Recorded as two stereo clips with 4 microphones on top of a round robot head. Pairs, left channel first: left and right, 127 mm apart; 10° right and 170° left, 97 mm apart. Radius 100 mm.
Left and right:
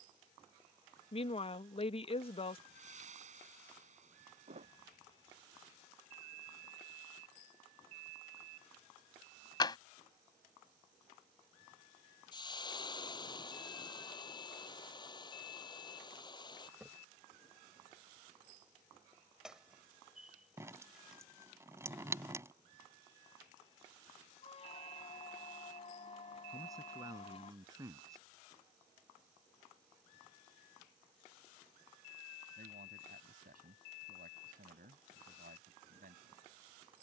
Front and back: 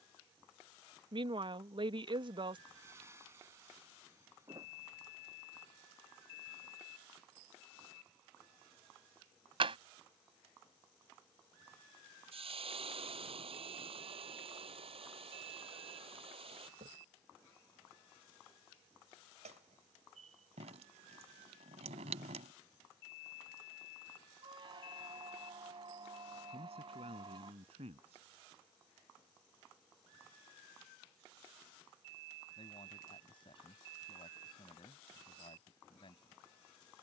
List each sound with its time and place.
1.1 s a woman speaking: 135° left
2.7 s breathing: 120° right
4.5 s a thud: 125° right
9.6 s tapping: 145° left
12.3 s frying: 145° left
16.8 s a crack: 175° right
20.6 s dripping: 160° right
24.4 s a squeak: 135° left
26.5 s a man speaking: 155° right
32.6 s a man speaking: 60° right